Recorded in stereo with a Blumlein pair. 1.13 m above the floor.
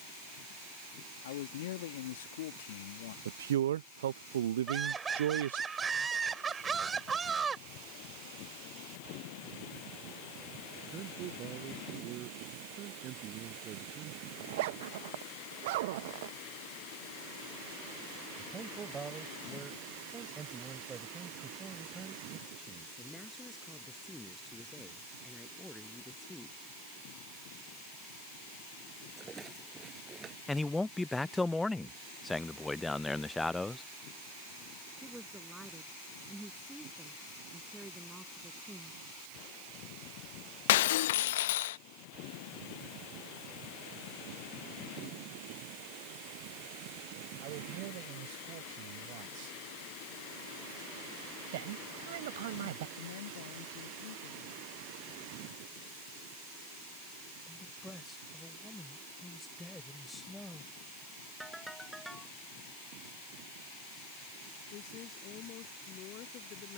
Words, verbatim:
I was nearly in the school team once. The pure, healthful, living, joyous... Thankful bottles were empty ones by the tank before we started fishing. The master has called the seniors to his aid, and I order you to speak. And he won't be back till morning, sang the boy down there in the shadows. He was delighted, and he seized them and carried them off to the king. I was nearly in the school team once. Then, climb upon my back and then down to the eagle. And the breast of a woman who was dead in the snow. This is almost north of the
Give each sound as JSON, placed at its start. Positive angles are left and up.
{"t": 1.2, "sound": "a man speaking", "azimuth_deg": 55}
{"t": 3.2, "sound": "a man speaking", "azimuth_deg": -60}
{"t": 4.7, "sound": "laughter", "azimuth_deg": -15}
{"t": 10.8, "sound": "a man speaking", "azimuth_deg": -35}
{"t": 14.4, "sound": "a zipper", "azimuth_deg": -50}
{"t": 18.4, "sound": "a man speaking", "azimuth_deg": -20}
{"t": 23.0, "sound": "a woman speaking", "azimuth_deg": 10}
{"t": 29.2, "sound": "a rattle", "azimuth_deg": -15}
{"t": 30.5, "sound": "a man speaking", "azimuth_deg": 10}
{"t": 35.0, "sound": "a woman speaking", "azimuth_deg": -5}
{"t": 40.7, "sound": "breaking glass", "azimuth_deg": 55}
{"t": 47.4, "sound": "a man speaking", "azimuth_deg": -45}
{"t": 51.5, "sound": "a woman speaking", "azimuth_deg": -55}
{"t": 53.0, "sound": "a woman speaking", "azimuth_deg": 60}
{"t": 57.5, "sound": "a man speaking", "azimuth_deg": 5}
{"t": 61.4, "sound": "a ringtone", "azimuth_deg": 0}
{"t": 64.7, "sound": "a woman speaking", "azimuth_deg": 40}